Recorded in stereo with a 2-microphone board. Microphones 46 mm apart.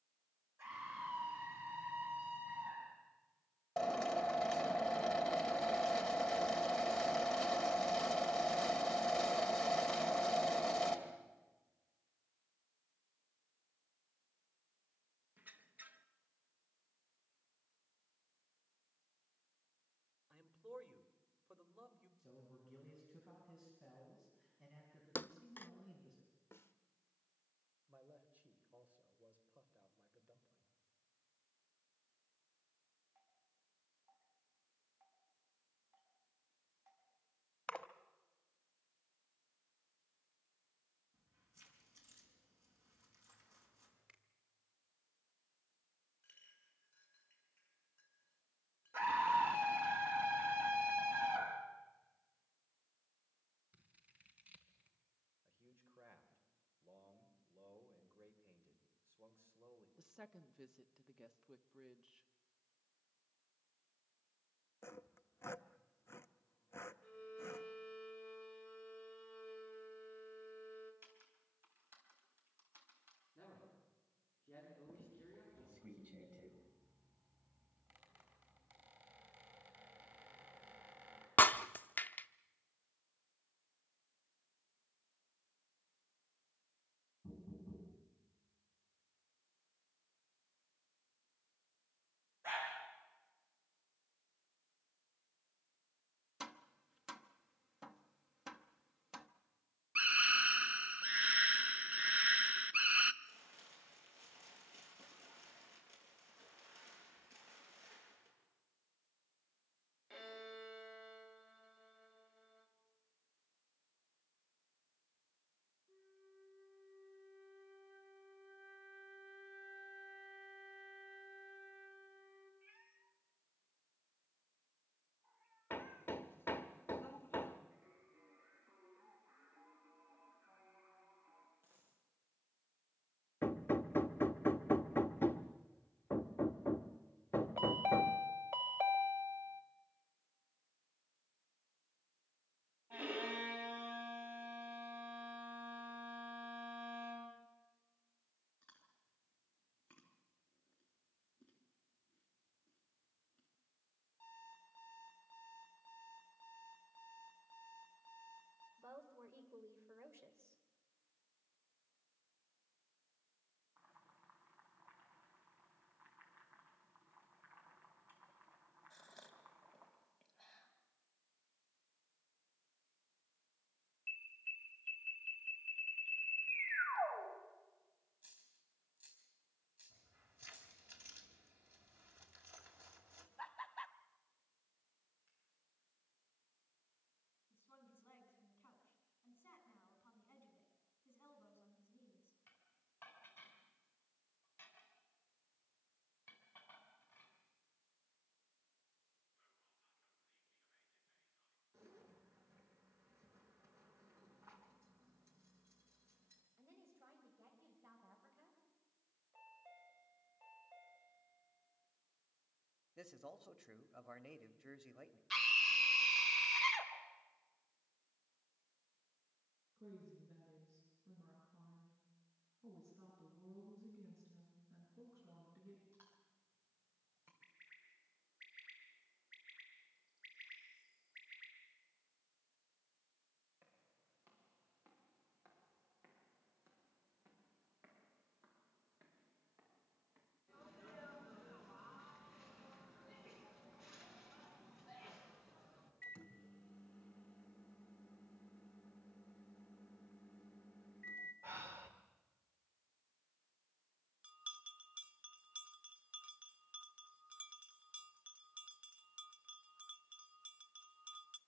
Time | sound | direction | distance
0.6 | a scream | 75° right (ahead or behind) | 5.5 m
3.8 | a drill | 10° left (ahead or behind) | 2.5 m
15.4 | a squeak | 40° right (ahead or behind) | 0.8 m
20.3 | a man speaking | 35° right (ahead or behind) | 2 m
22.2 | a man speaking | 10° right (ahead or behind) | 5 m
25.1 | a thud | 45° left (ahead or behind) | 0.5 m
26.5 | a snare drum | 65° left (ahead or behind) | 1.0 m
27.9 | a man speaking | 35° right (ahead or behind) | 3.5 m
33.1 | dripping | 75° right (ahead or behind) | 6 m
37.7 | a splash | 25° left (ahead or behind) | 1.0 m
41.1 | keys jangling | 80° right | 4.5 m
44.1 | a finger snap | 30° right (ahead or behind) | 1.4 m
46.2 | a clink | 35° left (ahead or behind) | 6 m
48.9 | a scream | 50° right (ahead or behind) | 1.8 m
53.7 | scissors | 35° right (ahead or behind) | 1.9 m
55.5 | a man speaking | 60° right (ahead or behind) | 3 m
60.0 | a woman speaking | 15° right (ahead or behind) | 1.1 m
64.8 | sawing | 65° left (ahead or behind) | 0.5 m
67.0 | a violin | 15° left (ahead or behind) | 4 m
71.0 | typing on a keyboard | 55° right (ahead or behind) | 4 m
73.3 | a man speaking | 25° left (ahead or behind) | 8.5 m
74.9 | a squeak | 45° right (ahead or behind) | 4 m
81.4 | breaking glass | 40° left (ahead or behind) | 0.5 m
87.2 | knocking | 45° left (ahead or behind) | 6 m
92.4 | a dog barking | 65° right (ahead or behind) | 8 m
96.4 | tapping | 15° right (ahead or behind) | 0.9 m
100.0 | a scream | 35° right (ahead or behind) | 0.8 m
103.2 | crumpling | 90° right | 6.5 m
110.1 | a violin | 5° right (ahead or behind) | 3.5 m
115.9 | a flute | 20° right (ahead or behind) | 2.5 m
122.6 | a cat meowing | 35° right (ahead or behind) | 2.5 m
125.7 | hammering | 50° left (ahead or behind) | 1.1 m
127.7 | singing | 80° right | 7.5 m
131.6 | a dropped coin | 55° right (ahead or behind) | 5.5 m
133.4 | hammering | 50° left (ahead or behind) | 0.9 m
137.6 | a chime | 65° right (ahead or behind) | 1.3 m
142.9 | a violin | 50° right (ahead or behind) | 8.5 m
148.6 | chewing | 30° left (ahead or behind) | 3 m
154.2 | an alarm clock | 40° left (ahead or behind) | 9.5 m
158.8 | a woman speaking | 75° right (ahead or behind) | 2.5 m
163.8 | boiling | 45° right (ahead or behind) | 5.5 m
168.9 | a gasp | 5° left (ahead or behind) | 3 m
174.1 | an alarm | 25° left (ahead or behind) | 5.5 m
178.2 | a dropped coin | 45° right (ahead or behind) | 4.5 m
179.9 | keys jangling | 55° right (ahead or behind) | 2.5 m
183.4 | laughter | 20° left (ahead or behind) | 1.0 m
185.3 | a finger snap | 60° right (ahead or behind) | 8 m
187.5 | a woman speaking | 45° left (ahead or behind) | 7 m
192.5 | dishes clattering | 40° left (ahead or behind) | 4 m
199.4 | whispering | 5° right (ahead or behind) | 9 m
201.7 | a zipper | 90° right | 4 m
206.6 | a woman speaking | 75° right (ahead or behind) | 4.5 m
209.3 | a chime | 65° right (ahead or behind) | 5.5 m
213.0 | a man speaking | 15° right (ahead or behind) | 1.4 m
215.3 | a scream | centre (ahead or behind) | 3.5 m
219.8 | a woman speaking | 85° right | 8.5 m
225.9 | chewing | 60° right (ahead or behind) | 3.5 m
227.4 | a bird | 20° right (ahead or behind) | 5.5 m
233.6 | footsteps | 55° right (ahead or behind) | 7 m
240.5 | a sneeze | 5° right (ahead or behind) | 6 m
246.0 | a microwave | 25° left (ahead or behind) | 1.6 m
251.4 | breathing | 65° right (ahead or behind) | 2 m
254.2 | a bell | 30° right (ahead or behind) | 0.6 m